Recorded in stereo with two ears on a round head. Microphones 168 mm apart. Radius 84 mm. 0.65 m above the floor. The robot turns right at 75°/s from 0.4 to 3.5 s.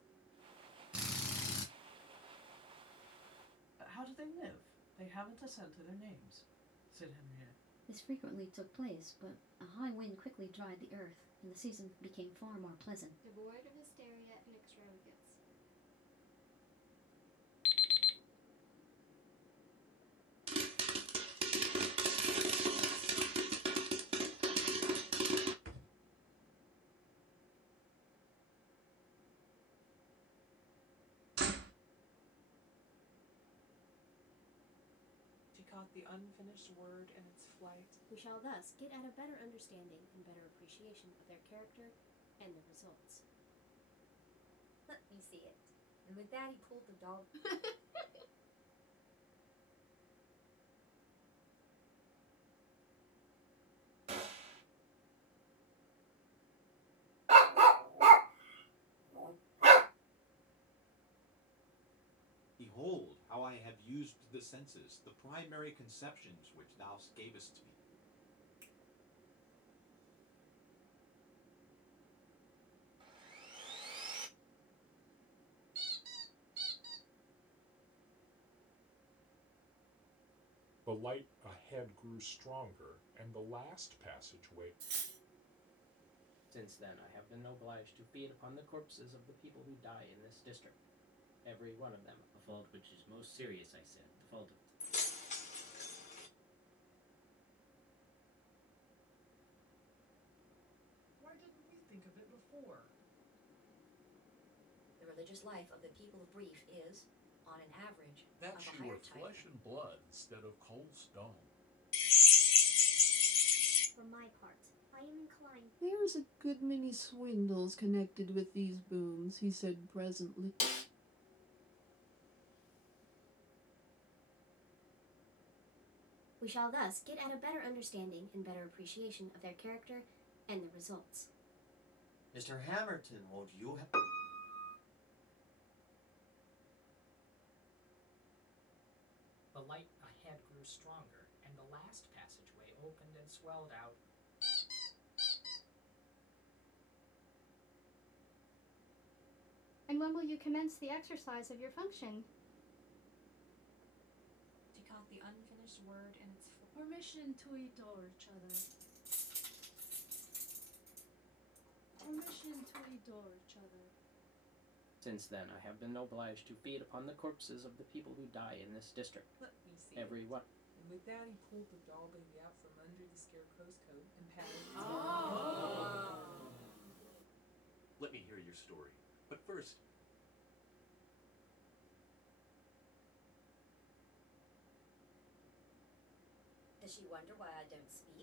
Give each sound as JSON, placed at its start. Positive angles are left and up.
{"t": 0.9, "sound": "a drill", "azimuth_deg": -10, "distance_m": 1.1}
{"t": 3.8, "sound": "a woman speaking", "side_deg": 0, "distance_m": 2.5}
{"t": 7.9, "sound": "a woman speaking", "side_deg": -5, "distance_m": 1.1}
{"t": 13.2, "sound": "a woman speaking", "side_deg": -40, "distance_m": 1.4}
{"t": 17.6, "sound": "an alarm clock", "side_deg": 75, "distance_m": 0.6}
{"t": 20.5, "sound": "a pop", "side_deg": -30, "distance_m": 0.6}
{"t": 25.6, "sound": "a thud", "side_deg": -65, "distance_m": 1.6}
{"t": 31.4, "sound": "a door slam", "side_deg": -60, "distance_m": 0.5}
{"t": 35.5, "sound": "a woman speaking", "side_deg": 15, "distance_m": 1.9}
{"t": 38.1, "sound": "a woman speaking", "side_deg": 35, "distance_m": 1.0}
{"t": 44.9, "sound": "a woman speaking", "side_deg": -5, "distance_m": 2.0}
{"t": 47.3, "sound": "laughter", "side_deg": 15, "distance_m": 0.6}
{"t": 54.1, "sound": "a gunshot", "side_deg": -35, "distance_m": 0.5}
{"t": 57.3, "sound": "a dog barking", "side_deg": -35, "distance_m": 0.7}
{"t": 62.6, "sound": "a man speaking", "side_deg": 15, "distance_m": 1.1}
{"t": 68.6, "sound": "a finger snap", "side_deg": -20, "distance_m": 1.9}
{"t": 73.0, "sound": "sawing", "side_deg": -25, "distance_m": 0.6}
{"t": 75.8, "sound": "a squeak", "side_deg": -50, "distance_m": 1.1}
{"t": 80.9, "sound": "a man speaking", "side_deg": -15, "distance_m": 0.7}
{"t": 84.8, "sound": "cutlery clinking", "side_deg": -55, "distance_m": 0.8}
{"t": 86.5, "sound": "a man speaking", "side_deg": -25, "distance_m": 1.4}
{"t": 92.3, "sound": "a man speaking", "side_deg": -55, "distance_m": 2.0}
{"t": 94.8, "sound": "keys jangling", "side_deg": 35, "distance_m": 0.9}
{"t": 101.2, "sound": "a woman speaking", "side_deg": -15, "distance_m": 2.0}
{"t": 105.0, "sound": "a woman speaking", "side_deg": -5, "distance_m": 2.5}
{"t": 108.4, "sound": "a man speaking", "side_deg": -15, "distance_m": 0.9}
{"t": 111.9, "sound": "a drill", "side_deg": 75, "distance_m": 0.5}
{"t": 114.0, "sound": "a woman speaking", "side_deg": -30, "distance_m": 0.7}
{"t": 115.8, "sound": "a woman speaking", "side_deg": -15, "distance_m": 0.5}
{"t": 120.6, "sound": "a snare drum", "side_deg": 35, "distance_m": 1.2}
{"t": 126.4, "sound": "a woman speaking", "side_deg": -50, "distance_m": 1.4}
{"t": 132.3, "sound": "a man speaking", "side_deg": 30, "distance_m": 1.9}
{"t": 133.9, "sound": "a piano", "side_deg": 15, "distance_m": 0.6}
{"t": 139.5, "sound": "a man speaking", "side_deg": -5, "distance_m": 2.5}
{"t": 144.4, "sound": "a squeak", "side_deg": 40, "distance_m": 0.7}
{"t": 149.9, "sound": "a woman speaking", "side_deg": 15, "distance_m": 0.6}
{"t": 154.7, "sound": "a woman speaking", "side_deg": -45, "distance_m": 1.3}
{"t": 156.8, "sound": "a woman speaking", "side_deg": -5, "distance_m": 1.5}
{"t": 158.5, "sound": "keys jangling", "side_deg": -15, "distance_m": 1.4}
{"t": 162.0, "sound": "a woman speaking", "side_deg": 25, "distance_m": 0.7}
{"t": 165.0, "sound": "a man speaking", "side_deg": -20, "distance_m": 0.7}
{"t": 169.4, "sound": "a woman speaking", "side_deg": -45, "distance_m": 1.5}
{"t": 174.4, "sound": "a gasp", "side_deg": -10, "distance_m": 1.0}
{"t": 178.0, "sound": "a man speaking", "side_deg": 15, "distance_m": 1.1}
{"t": 186.8, "sound": "a woman speaking", "side_deg": 0, "distance_m": 2.5}